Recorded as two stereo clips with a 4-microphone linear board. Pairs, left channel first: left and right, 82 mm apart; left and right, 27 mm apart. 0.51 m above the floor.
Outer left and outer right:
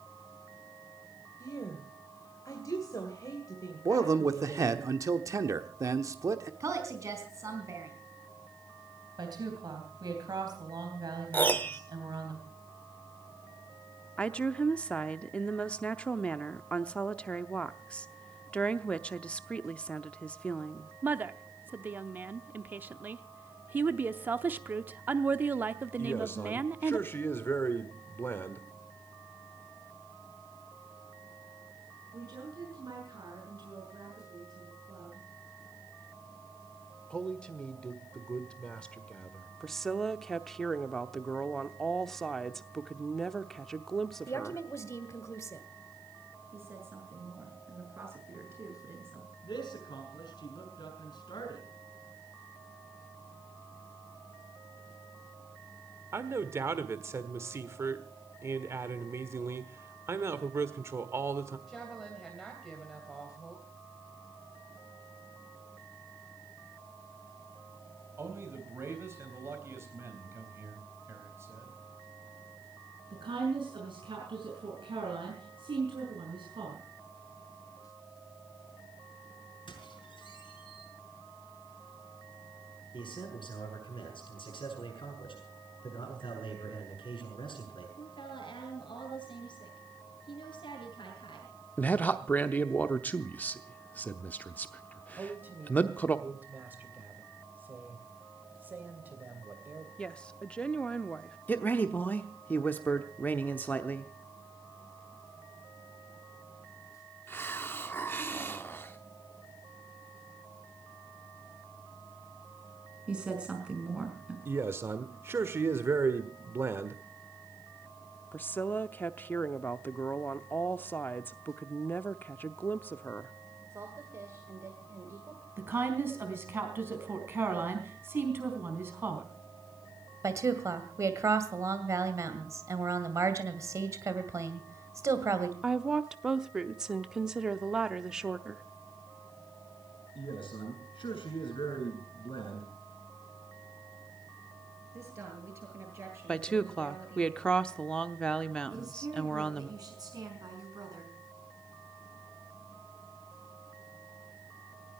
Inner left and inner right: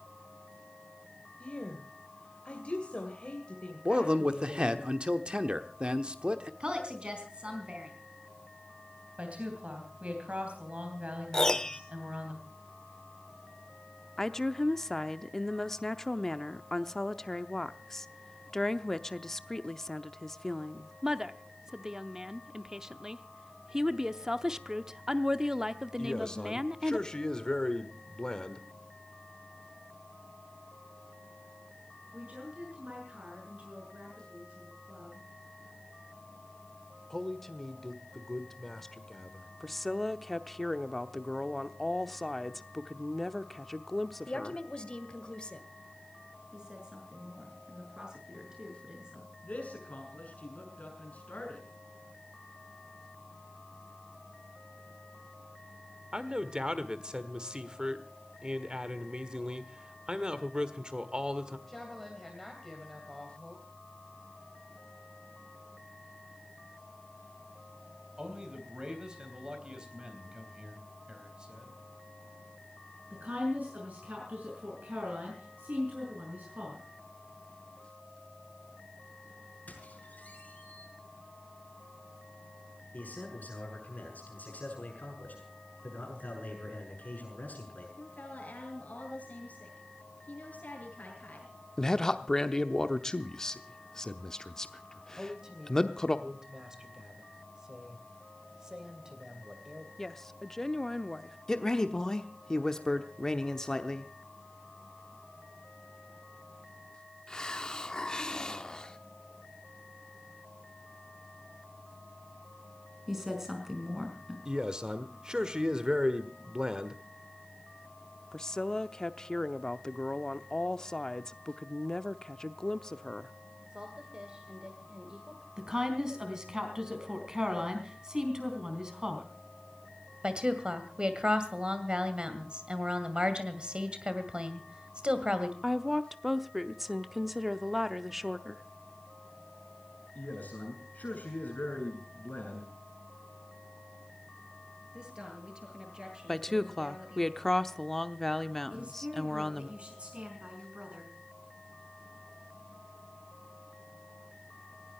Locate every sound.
1.4 s a woman speaking: 45° left (ahead or behind), 2.5 m
3.9 s a man speaking: 40° right (ahead or behind), 1.2 m
6.6 s a woman speaking: 40° right (ahead or behind), 4 m
9.2 s a woman speaking: 55° right (ahead or behind), 3.5 m
11.3 s a piano: 25° left (ahead or behind), 1.0 m
14.2 s a woman speaking: 15° left (ahead or behind), 0.7 m
21.0 s a woman speaking: 20° right (ahead or behind), 0.7 m
26.0 s a man speaking: 25° left (ahead or behind), 1.5 m
32.1 s a woman speaking: 55° right (ahead or behind), 6.5 m
37.1 s a man speaking: 10° left (ahead or behind), 1.4 m
39.6 s a woman speaking: 5° left (ahead or behind), 0.8 m
44.3 s a woman speaking: 35° left (ahead or behind), 1.7 m
46.5 s a woman speaking: 30° right (ahead or behind), 6.5 m
49.4 s a man speaking: 60° left (ahead or behind), 6 m
56.1 s a man speaking: 35° right (ahead or behind), 1.5 m
61.7 s a woman speaking: centre (ahead or behind), 3 m
68.2 s a man speaking: 30° right (ahead or behind), 3.5 m
73.1 s a woman speaking: 80° right, 6 m
79.7 s a squeak: 80° left, 5.5 m
82.9 s a man speaking: 80° left, 7 m
88.0 s a woman speaking: 75° left (ahead or behind), 8 m
91.8 s a man speaking: 20° left (ahead or behind), 0.8 m
95.2 s a man speaking: 25° right (ahead or behind), 3 m
100.0 s a woman speaking: 10° left (ahead or behind), 0.7 m
101.5 s a man speaking: 20° left (ahead or behind), 1.0 m
107.3 s a hiss: 25° left (ahead or behind), 1.2 m
113.1 s a woman speaking: 10° right (ahead or behind), 5 m
114.5 s a man speaking: 30° right (ahead or behind), 1.3 m
118.3 s a woman speaking: 25° left (ahead or behind), 0.7 m
123.7 s a woman speaking: 35° right (ahead or behind), 2.5 m
125.6 s a woman speaking: 25° right (ahead or behind), 3.5 m
130.2 s a woman speaking: 40° right (ahead or behind), 2 m
135.6 s a woman speaking: 10° right (ahead or behind), 0.8 m
140.2 s a man speaking: 80° left, 8.5 m
144.9 s a woman speaking: 35° right (ahead or behind), 8 m
146.3 s a woman speaking: 10° left (ahead or behind), 0.8 m
148.7 s a woman speaking: 50° right (ahead or behind), 5.5 m